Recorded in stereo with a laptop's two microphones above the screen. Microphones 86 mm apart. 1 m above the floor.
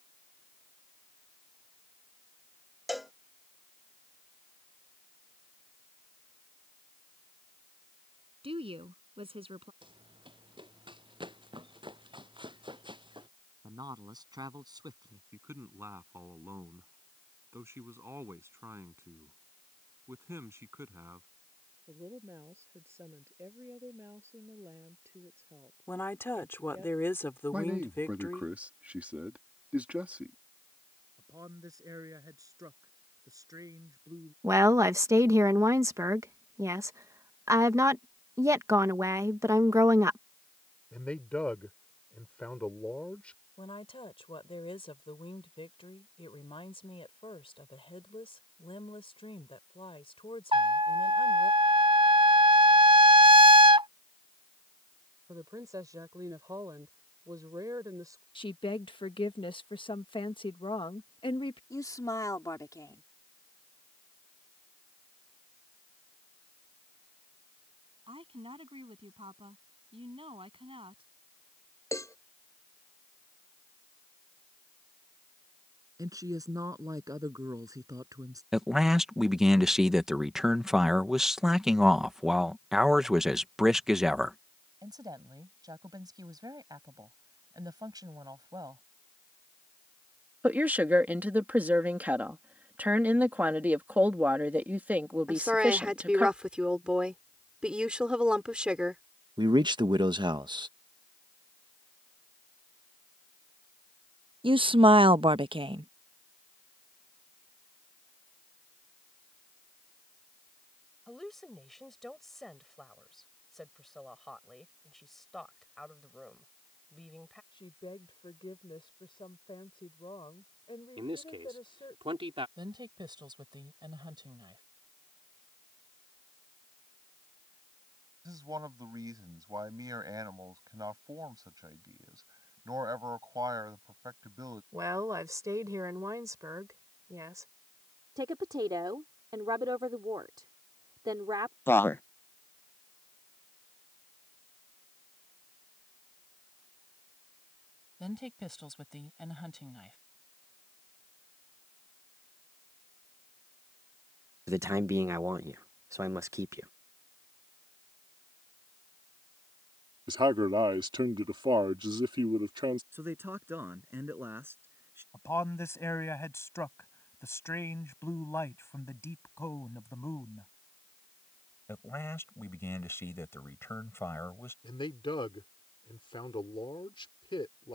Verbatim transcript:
Do you? Was his reply. The Nautilus traveled swiftly. He couldn't laugh all alone, though she was always trying to. With him she could have. The little mouse had summoned every other mouse in the land to its help. When I touch what there is of the My winged name, victory... Brother Chris, she said, is Jessie. Upon this area had struck the strange blue... Well, I've stayed here in Winesburg, yes. I have not yet gone away, but I'm growing up. And they dug and found a large... When I touch what there is of the winged victory, it reminds me at first of a headless, limbless dream that flies towards me in an unre... For the Princess Jacqueline of Holland was reared in the... She begged forgiveness for some fancied wrong, and rep... You smile, Barbicane. I cannot agree with you, Papa. You know I cannot. And she is not like other girls, he thought to himself. At last we began to see that the return fire was slacking off, while ours was as brisk as ever. Incidentally, Jakubinski was very affable, and the function went off well. Put your sugar into the preserving kettle. Turn in the quantity of cold water that you think will be sufficient to... I'm sorry I had to be rough with you, old boy, but you shall have a lump of sugar. We reached the widow's house. You smile, Barbicane. Hallucinations don't send flowers, said Priscilla hotly, and she stalked out of the room, leaving pa- She begged forgiveness for some fancied wrong, and in this case, certain... twenty thousand. Then take pistols with thee and a hunting knife. This is one of the reasons why mere animals cannot form such ideas, nor ever acquire the perfectibility. Well, I've stayed here in Winesburg, yes. Take a potato and rub it over the wart. Then wrap... Father. Then take pistols with thee and a hunting knife. For the time being, I want you, so I must keep you. His haggard eyes turned to Defarge as if he would have trans... So they talked on, and at last... Upon this area had struck the strange blue light from the deep cone of the moon. At last we began to see that the return fire was... And they dug and found a large pit...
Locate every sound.
2.9 s a cowbell: centre (ahead or behind)
8.4 s a woman speaking: 85° right
9.8 s running footsteps: 65° right (ahead or behind); by 13.3 s 60° right (ahead or behind)
13.6 s a man speaking: 45° right (ahead or behind)
15.3 s a man speaking: 30° right (ahead or behind)
21.9 s a woman speaking: 30° right (ahead or behind)
25.9 s a woman speaking: 25° left (ahead or behind)
27.5 s a man speaking: 15° right (ahead or behind)
31.2 s a man speaking: 40° right (ahead or behind)
34.4 s a woman speaking: 35° right (ahead or behind)
40.9 s a man speaking: 15° left (ahead or behind)
43.6 s a woman speaking: 85° left
50.5 s a trumpet: 70° right (ahead or behind)
55.3 s a woman speaking: 40° right (ahead or behind)
58.4 s a woman speaking: 65° left (ahead or behind)
61.7 s a woman speaking: 40° left (ahead or behind)
68.1 s a woman speaking: 80° right
71.9 s a cowbell: 35° left (ahead or behind)
76.0 s a woman speaking: 40° right (ahead or behind)
78.5 s a man speaking: 5° right (ahead or behind)
84.8 s a woman speaking: 45° right (ahead or behind)
90.4 s a woman speaking: 20° right (ahead or behind)
95.3 s a woman speaking: 10° right (ahead or behind)
99.4 s a man speaking: 55° right (ahead or behind)
104.4 s a woman speaking: 70° right (ahead or behind)
111.1 s a woman speaking: 5° left (ahead or behind)
117.5 s a woman speaking: 65° left (ahead or behind)
121.0 s a man speaking: 75° right (ahead or behind)
122.6 s a woman speaking: 55° right (ahead or behind)
128.2 s a man speaking: 45° right (ahead or behind)
134.7 s a woman speaking: 35° right (ahead or behind)
138.2 s a woman speaking: 50° right (ahead or behind)
141.7 s a man speaking: 25° left (ahead or behind)
148.0 s a woman speaking: 5° left (ahead or behind)
154.5 s a man speaking: 35° right (ahead or behind)
160.1 s a man speaking: 60° right (ahead or behind)
162.9 s a man speaking: 25° right (ahead or behind)
165.1 s a man speaking: 30° left (ahead or behind)
171.7 s a man speaking: 30° left (ahead or behind)
174.6 s a man speaking: 65° left (ahead or behind)